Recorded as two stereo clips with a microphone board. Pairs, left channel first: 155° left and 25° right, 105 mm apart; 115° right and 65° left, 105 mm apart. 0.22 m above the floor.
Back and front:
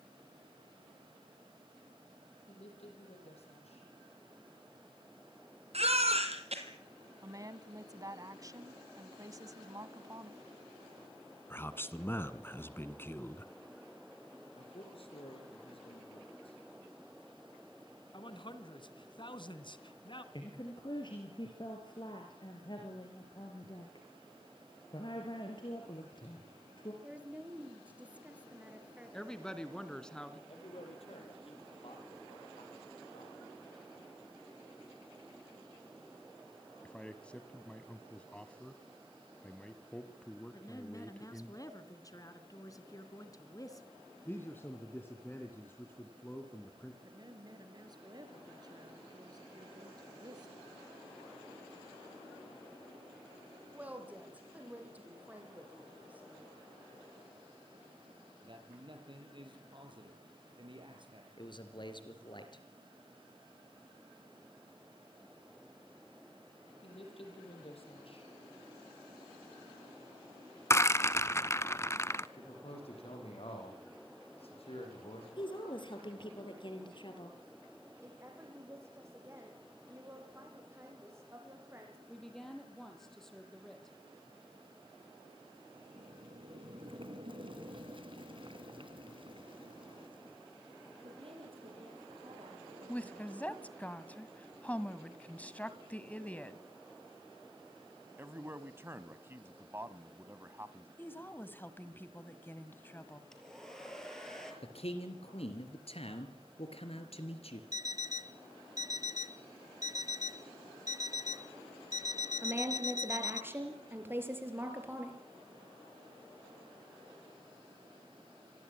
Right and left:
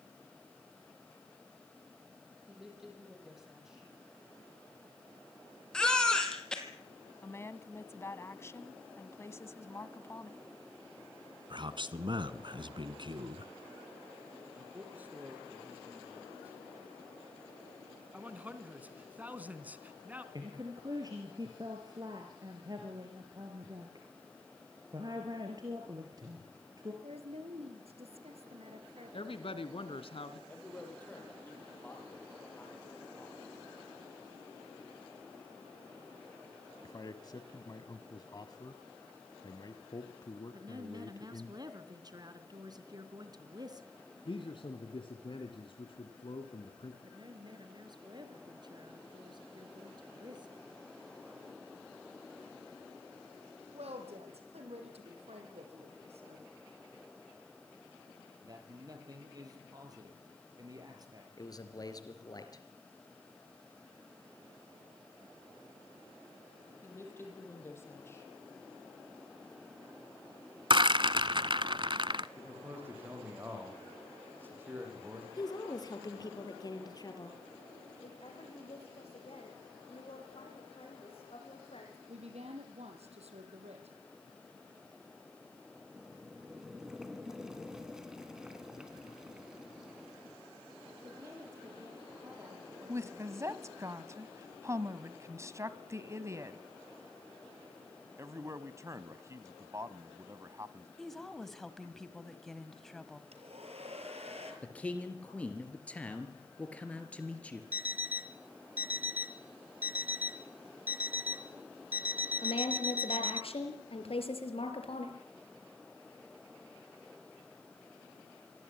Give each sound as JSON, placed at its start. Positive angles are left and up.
{"t": 2.5, "sound": "a woman speaking", "azimuth_deg": 150, "distance_m": 9.0}
{"t": 5.7, "sound": "a baby crying", "azimuth_deg": -30, "distance_m": 3.0}
{"t": 7.2, "sound": "a woman speaking", "azimuth_deg": -60, "distance_m": 1.7}
{"t": 11.5, "sound": "a man speaking", "azimuth_deg": 95, "distance_m": 1.7}
{"t": 14.6, "sound": "a man speaking", "azimuth_deg": 140, "distance_m": 4.5}
{"t": 18.1, "sound": "a man speaking", "azimuth_deg": 140, "distance_m": 2.5}
{"t": 20.3, "sound": "a woman speaking", "azimuth_deg": 115, "distance_m": 4.0}
{"t": 27.0, "sound": "a woman speaking", "azimuth_deg": 55, "distance_m": 3.5}
{"t": 29.1, "sound": "a woman speaking", "azimuth_deg": -120, "distance_m": 2.0}
{"t": 30.5, "sound": "a man speaking", "azimuth_deg": 170, "distance_m": 7.0}
{"t": 36.8, "sound": "a man speaking", "azimuth_deg": -130, "distance_m": 1.2}
{"t": 40.5, "sound": "a woman speaking", "azimuth_deg": 110, "distance_m": 3.0}
{"t": 44.2, "sound": "a man speaking", "azimuth_deg": -135, "distance_m": 3.0}
{"t": 47.0, "sound": "a woman speaking", "azimuth_deg": 25, "distance_m": 4.0}
{"t": 53.7, "sound": "a woman speaking", "azimuth_deg": 55, "distance_m": 7.0}
{"t": 58.4, "sound": "a man speaking", "azimuth_deg": 15, "distance_m": 6.5}
{"t": 61.4, "sound": "a man speaking", "azimuth_deg": -165, "distance_m": 4.0}
{"t": 66.8, "sound": "a woman speaking", "azimuth_deg": 180, "distance_m": 7.5}
{"t": 70.7, "sound": "a rattle", "azimuth_deg": 100, "distance_m": 0.7}
{"t": 72.4, "sound": "a man speaking", "azimuth_deg": 140, "distance_m": 9.0}
{"t": 75.4, "sound": "a woman speaking", "azimuth_deg": -165, "distance_m": 4.5}
{"t": 78.0, "sound": "a woman speaking", "azimuth_deg": -85, "distance_m": 8.0}
{"t": 82.1, "sound": "a woman speaking", "azimuth_deg": 70, "distance_m": 6.0}
{"t": 85.8, "sound": "boiling", "azimuth_deg": -15, "distance_m": 2.0}
{"t": 90.9, "sound": "a woman speaking", "azimuth_deg": 5, "distance_m": 8.0}
{"t": 92.9, "sound": "a woman speaking", "azimuth_deg": 95, "distance_m": 1.7}
{"t": 98.2, "sound": "a man speaking", "azimuth_deg": 30, "distance_m": 1.6}
{"t": 101.0, "sound": "a woman speaking", "azimuth_deg": 165, "distance_m": 1.6}
{"t": 103.3, "sound": "a hair dryer", "azimuth_deg": 75, "distance_m": 6.0}
{"t": 104.6, "sound": "a man speaking", "azimuth_deg": 170, "distance_m": 3.5}
{"t": 107.7, "sound": "an alarm clock", "azimuth_deg": 5, "distance_m": 0.9}
{"t": 112.4, "sound": "a woman speaking", "azimuth_deg": -90, "distance_m": 5.0}